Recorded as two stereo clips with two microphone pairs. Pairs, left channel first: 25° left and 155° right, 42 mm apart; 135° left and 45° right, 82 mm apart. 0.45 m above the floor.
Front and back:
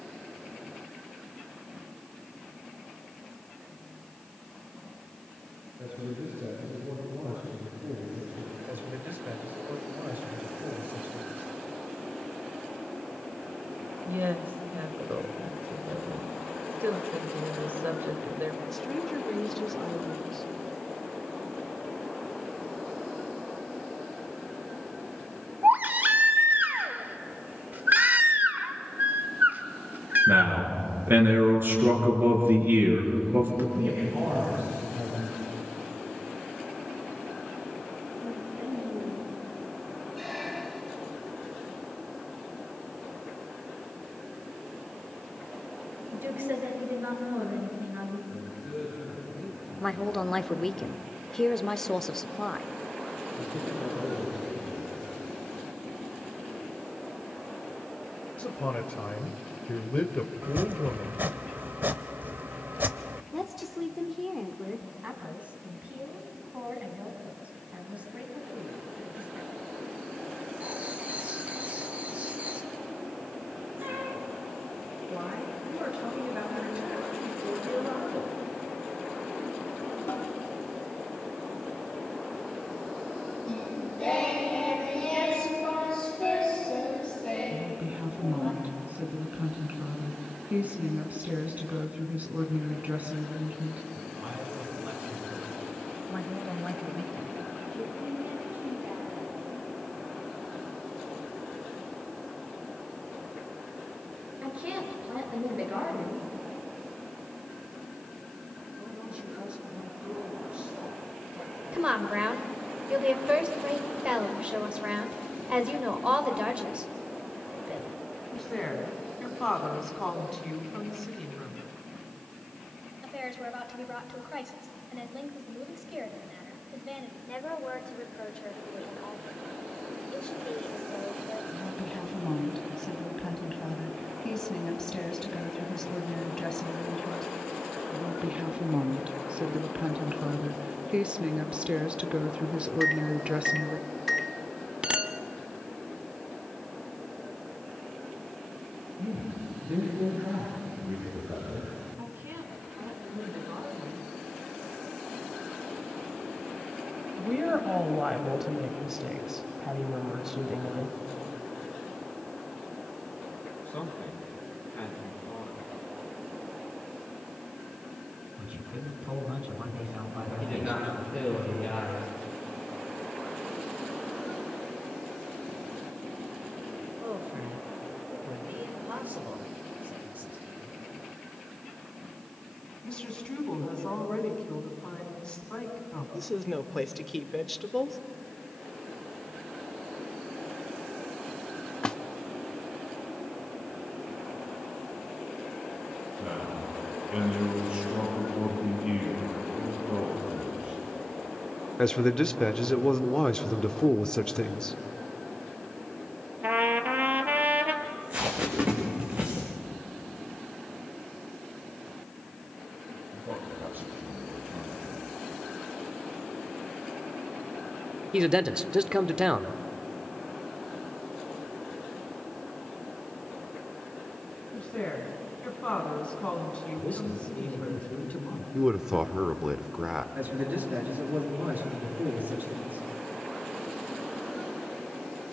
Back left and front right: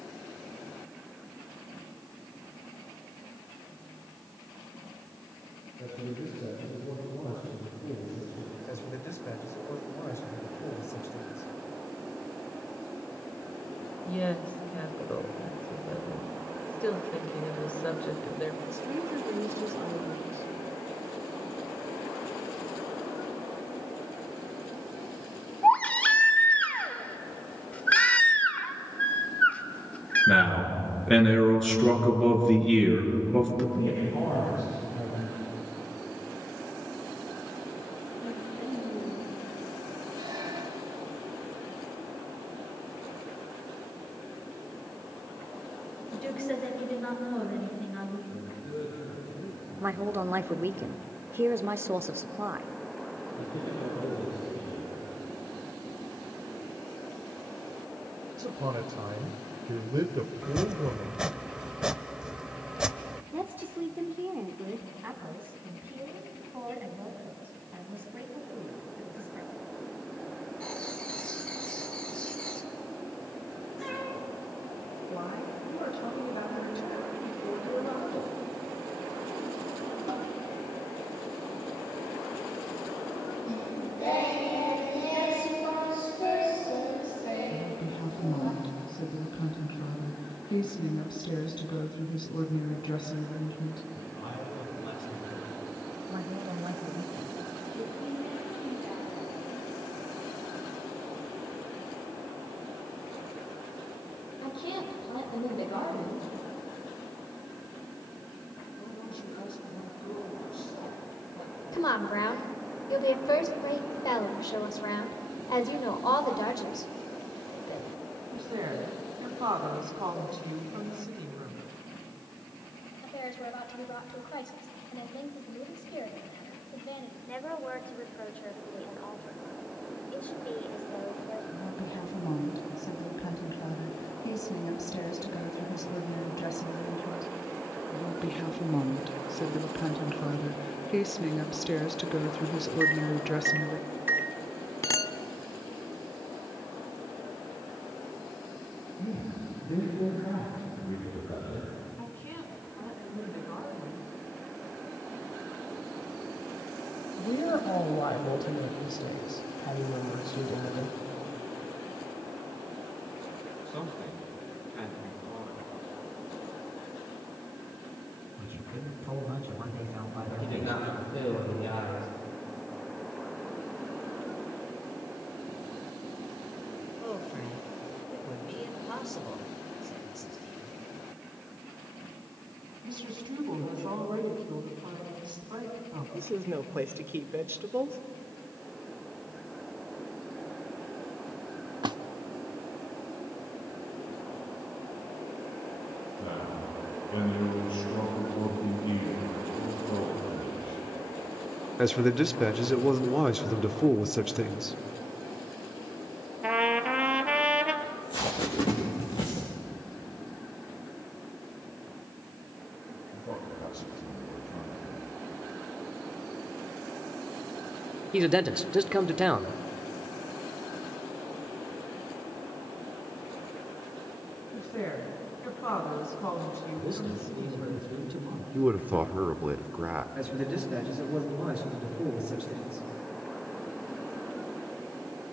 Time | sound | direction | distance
5.8 | a man speaking | 170° left | 9 m
8.7 | a man speaking | 175° right | 2 m
14.1 | a woman speaking | 155° right | 1.6 m
18.7 | a woman speaking | 55° right | 1.4 m
25.6 | a baby crying | 160° right | 1.1 m
30.3 | a man speaking | 135° right | 5.5 m
33.7 | a man speaking | 175° left | 6.5 m
38.2 | a woman speaking | 170° right | 6.5 m
40.2 | a squeak | 75° right | 1.2 m
46.1 | a woman speaking | 145° right | 7 m
48.3 | a man speaking | 115° left | 6.5 m
49.8 | a woman speaking | 45° right | 0.8 m
53.4 | a man speaking | 110° left | 8.5 m
58.4 | a man speaking | 20° right | 1.3 m
60.4 | chopping | 125° right | 0.6 m
63.3 | a woman speaking | 75° right | 1.4 m
65.0 | a woman speaking | 110° right | 4.5 m
70.6 | writing | 155° right | 1.5 m
73.8 | a cat meowing | 140° right | 9 m
75.1 | a woman speaking | 140° left | 6.5 m
80.1 | a snare drum | 5° right | 5 m
83.4 | singing | 95° left | 8 m
87.5 | a woman speaking | 155° left | 4.5 m
93.9 | a man speaking | 150° left | 8.5 m
96.1 | a woman speaking | 50° right | 3 m
97.9 | a woman speaking | 160° right | 10 m
104.4 | a woman speaking | 145° left | 6 m
108.8 | a woman speaking | 140° left | 7 m
111.7 | a woman speaking | 145° left | 1.9 m
118.3 | a woman speaking | 65° right | 3.5 m
123.0 | a woman speaking | 115° left | 1.9 m
127.3 | a woman speaking | 70° left | 1.8 m
131.5 | a woman speaking | 95° left | 2.5 m
137.9 | a woman speaking | 135° right | 0.8 m
142.8 | a microwave | 65° right | 0.6 m
144.8 | a clink | 150° left | 0.6 m
149.0 | a man speaking | 175° left | 6.5 m
152.0 | a woman speaking | 160° right | 4.5 m
157.2 | a woman speaking | 120° left | 2 m
163.7 | a man speaking | 65° left | 5 m
168.4 | a man speaking | 105° right | 4.5 m
170.3 | a man speaking | 110° left | 8 m
177.0 | a man speaking | 140° right | 1.8 m
182.8 | a woman speaking | 40° right | 4 m
186.1 | a woman speaking | 65° right | 1.1 m
191.8 | a splash | 45° right | 0.5 m
196.2 | a man speaking | 135° left | 10 m
201.8 | a man speaking | 35° left | 0.9 m
206.4 | a trumpet | 120° right | 1.4 m
207.8 | tape being pulled | 155° left | 6 m
213.1 | a man speaking | 170° left | 6.5 m
218.1 | a man speaking | 110° right | 0.9 m
224.5 | a woman speaking | 80° left | 5 m
226.8 | a man speaking | 30° right | 4 m
228.5 | a man speaking | 95° right | 0.8 m
230.2 | a man speaking | 130° right | 5.5 m